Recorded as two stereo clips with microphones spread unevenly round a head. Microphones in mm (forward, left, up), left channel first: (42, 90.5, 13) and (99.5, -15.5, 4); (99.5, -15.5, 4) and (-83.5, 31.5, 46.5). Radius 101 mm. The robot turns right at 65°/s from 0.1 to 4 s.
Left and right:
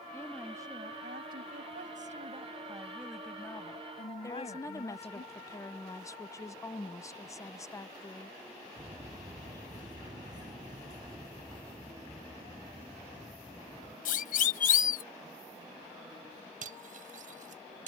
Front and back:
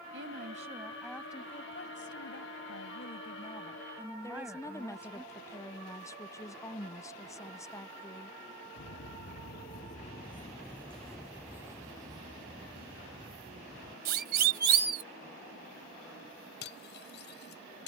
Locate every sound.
0.1 s a woman speaking: 170° right; by 5.2 s 85° left
4.2 s a woman speaking: 55° left
8.8 s footsteps: 5° right; by 13.9 s 145° right
14.1 s a siren: 125° left
16.6 s cutlery clinking: 55° right